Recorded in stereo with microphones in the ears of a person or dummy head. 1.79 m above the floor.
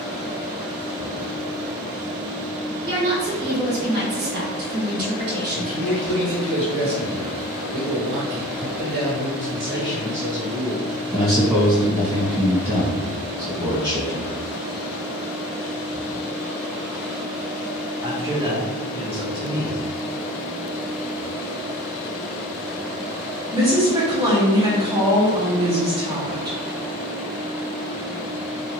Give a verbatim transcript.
We are not so evil as we might suspect from the interpretation. If you get clean into his dressing, it will walk up and down with sensations as a rule. And I suppose that nothing can be done to support children. After that, it's up to me. Missus McLean had called on Missus Todd.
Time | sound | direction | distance
2.8 | a woman speaking | 50° right (ahead or behind) | 1.3 m
5.5 | a man speaking | 60° right (ahead or behind) | 0.9 m
9.4 | a man speaking | 15° right (ahead or behind) | 0.6 m
11.1 | a man speaking | 20° right (ahead or behind) | 1.5 m
18.0 | a man speaking | 30° right (ahead or behind) | 0.8 m
23.5 | a woman speaking | 25° right (ahead or behind) | 0.8 m